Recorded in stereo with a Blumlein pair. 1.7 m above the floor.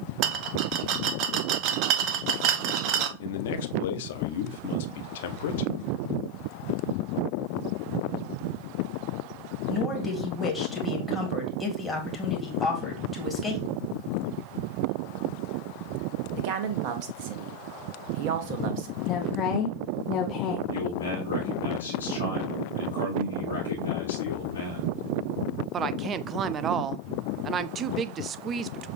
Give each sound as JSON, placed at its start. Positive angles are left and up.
{"t": 0.2, "sound": "a rattle", "azimuth_deg": -40, "distance_m": 0.8}
{"t": 3.2, "sound": "a man speaking", "azimuth_deg": 55, "distance_m": 0.8}
{"t": 9.7, "sound": "a woman speaking", "azimuth_deg": 10, "distance_m": 3.0}
{"t": 16.4, "sound": "a woman speaking", "azimuth_deg": -40, "distance_m": 1.3}
{"t": 19.0, "sound": "a woman speaking", "azimuth_deg": 30, "distance_m": 0.9}
{"t": 20.7, "sound": "a man speaking", "azimuth_deg": 70, "distance_m": 2.0}
{"t": 25.7, "sound": "a woman speaking", "azimuth_deg": -25, "distance_m": 0.5}